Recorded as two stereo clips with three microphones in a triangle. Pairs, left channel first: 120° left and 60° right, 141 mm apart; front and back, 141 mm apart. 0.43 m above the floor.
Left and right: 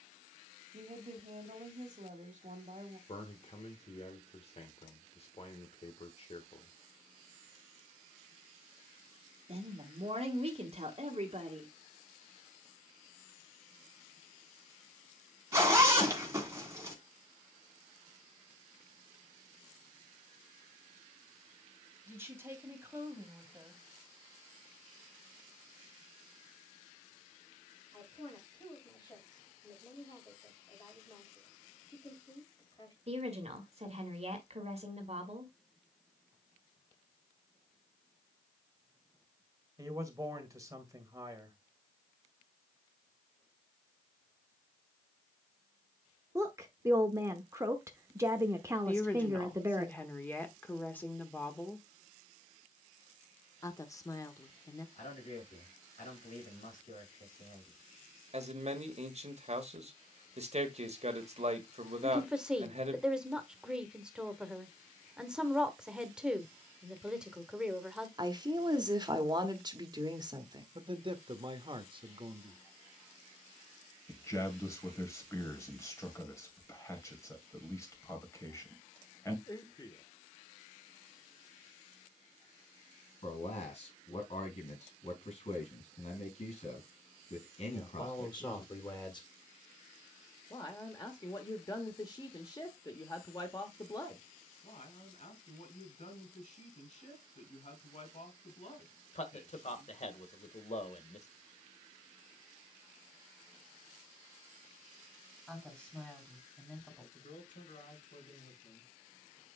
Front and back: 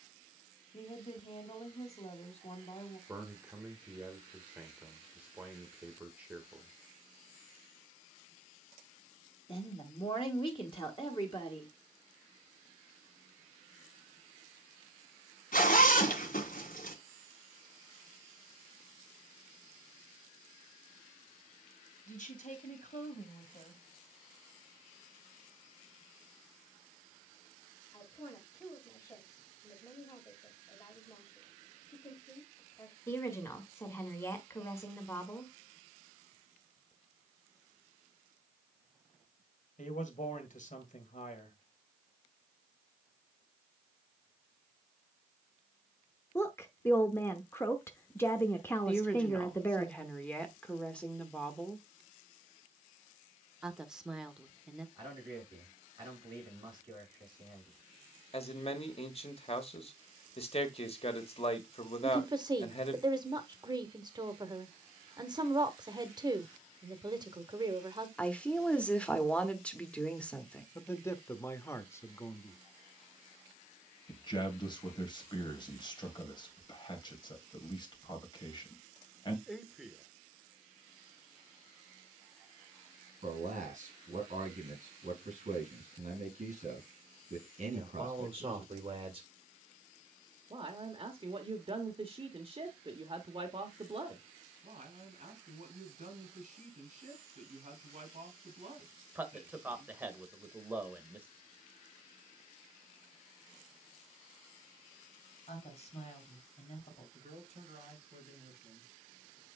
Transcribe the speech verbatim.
He had been handling his letters one by one. Vern had come into the editor's sanctum, displaying the papers cheerfully. Then in the morning we can tell everybody. Did she take any clothing with her? I've torn up two of my shirts and as many handkerchiefs as I was mentioning. You can see the, the original, said Henriette, caressing the bauble. He was born to something higher. Look, the old man croaked, jabbing a calloused finger at the barrack. Said Henriette, caressing the bauble. Otto smiled with him. I don't agree with you. I don't believe in muscular Christianity. As in many ancient houses, the staircase got its light from without. You can perceive and that there is much grief in store for her, and some rocks ahead too, in the political career of her husband. I feel as if I wanted to be doing something. But the depth of my heart, said Gondi. They jabbed us with their spears and struck at us with the hatchets at the least provocation. And Apia. For alas, what arguments, what persuasions can I make use of with any now follow softly, lads. Why, I'm asking what you've done with the sheet and shift that you had to wipe off the blood. Why, I'm asking what you've done with the sheet and shift that you had to wipe off the blood. Putnett took off the head was a little low and missed. Otto smiled with ineffable. The girl turned her eyes toward the Englishman.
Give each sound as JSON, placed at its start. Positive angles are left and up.
{"t": 0.7, "sound": "a woman speaking", "azimuth_deg": -35, "distance_m": 1.7}
{"t": 3.1, "sound": "a man speaking", "azimuth_deg": 105, "distance_m": 1.2}
{"t": 9.5, "sound": "a woman speaking", "azimuth_deg": -40, "distance_m": 1.8}
{"t": 15.5, "sound": "a zipper", "azimuth_deg": 10, "distance_m": 2.0}
{"t": 22.1, "sound": "a woman speaking", "azimuth_deg": 10, "distance_m": 2.0}
{"t": 27.9, "sound": "a woman speaking", "azimuth_deg": 65, "distance_m": 3.0}
{"t": 33.1, "sound": "a woman speaking", "azimuth_deg": -65, "distance_m": 1.9}
{"t": 39.8, "sound": "a man speaking", "azimuth_deg": 5, "distance_m": 1.8}
{"t": 46.4, "sound": "a woman speaking", "azimuth_deg": -40, "distance_m": 0.8}
{"t": 48.9, "sound": "a woman speaking", "azimuth_deg": 65, "distance_m": 1.2}
{"t": 53.6, "sound": "a woman speaking", "azimuth_deg": 100, "distance_m": 0.9}
{"t": 55.0, "sound": "a man speaking", "azimuth_deg": 125, "distance_m": 5.5}
{"t": 58.3, "sound": "a man speaking", "azimuth_deg": -35, "distance_m": 1.4}
{"t": 62.0, "sound": "a woman speaking", "azimuth_deg": -140, "distance_m": 1.1}
{"t": 68.2, "sound": "a woman speaking", "azimuth_deg": -75, "distance_m": 1.1}
{"t": 70.8, "sound": "a man speaking", "azimuth_deg": -60, "distance_m": 0.9}
{"t": 74.1, "sound": "a man speaking", "azimuth_deg": 50, "distance_m": 2.5}
{"t": 79.5, "sound": "a man speaking", "azimuth_deg": 95, "distance_m": 1.1}
{"t": 83.2, "sound": "a man speaking", "azimuth_deg": 155, "distance_m": 4.0}
{"t": 87.7, "sound": "a man speaking", "azimuth_deg": 160, "distance_m": 1.8}
{"t": 90.5, "sound": "a man speaking", "azimuth_deg": 160, "distance_m": 1.0}
{"t": 94.6, "sound": "a man speaking", "azimuth_deg": 150, "distance_m": 4.5}
{"t": 99.2, "sound": "a man speaking", "azimuth_deg": 105, "distance_m": 1.4}
{"t": 105.5, "sound": "a woman speaking", "azimuth_deg": 35, "distance_m": 3.5}
{"t": 107.1, "sound": "a man speaking", "azimuth_deg": 145, "distance_m": 5.0}